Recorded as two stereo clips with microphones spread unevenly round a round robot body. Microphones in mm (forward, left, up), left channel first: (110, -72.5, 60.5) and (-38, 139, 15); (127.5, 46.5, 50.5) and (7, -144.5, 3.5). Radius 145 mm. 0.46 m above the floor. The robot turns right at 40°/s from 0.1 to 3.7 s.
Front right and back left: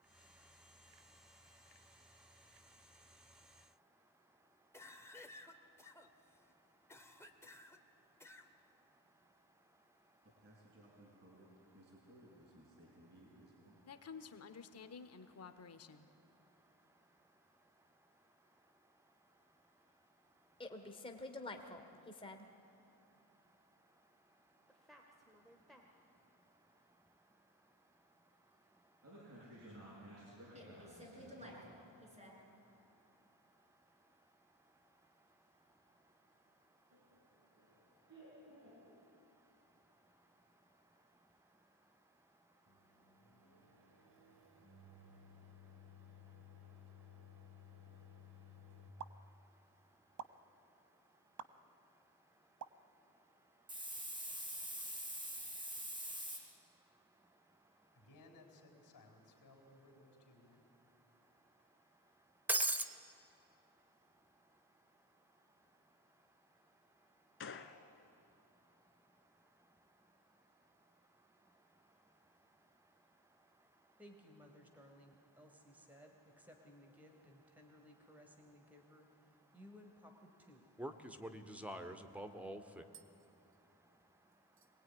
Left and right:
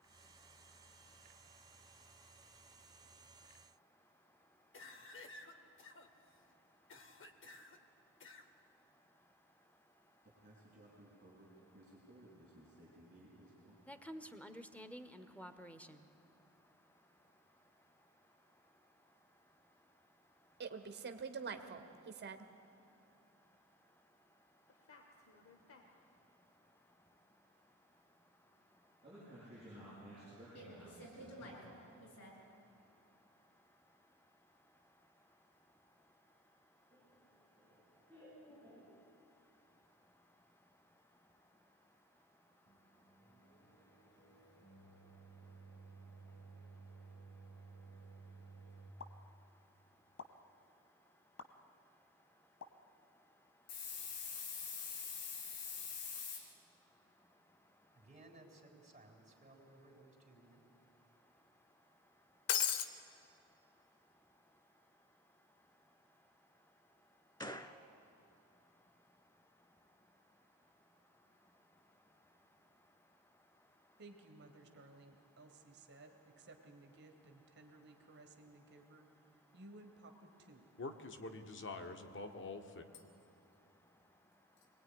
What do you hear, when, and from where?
4.7 s a cough: 30° left, 2 m
10.2 s a man speaking: 175° left, 5 m
13.8 s a woman speaking: 35° right, 1.3 m
20.6 s a woman speaking: 130° right, 1.7 m
24.7 s a woman speaking: 40° left, 1.9 m
29.0 s a man speaking: 165° left, 8 m
30.6 s a woman speaking: 60° left, 7 m
36.9 s laughter: 140° left, 9 m
42.7 s a microwave: 110° left, 2 m
49.0 s a pop: 105° left, 0.9 m
53.7 s a hiss: 50° left, 4.5 m
58.0 s a man speaking: 70° right, 4 m
62.5 s breaking glass: 45° left, 1.1 m
67.4 s a gunshot: 15° right, 1.4 m
74.0 s a woman speaking: 155° right, 2 m
80.8 s a man speaking: 55° left, 1.5 m
82.9 s tapping: 90° left, 1.9 m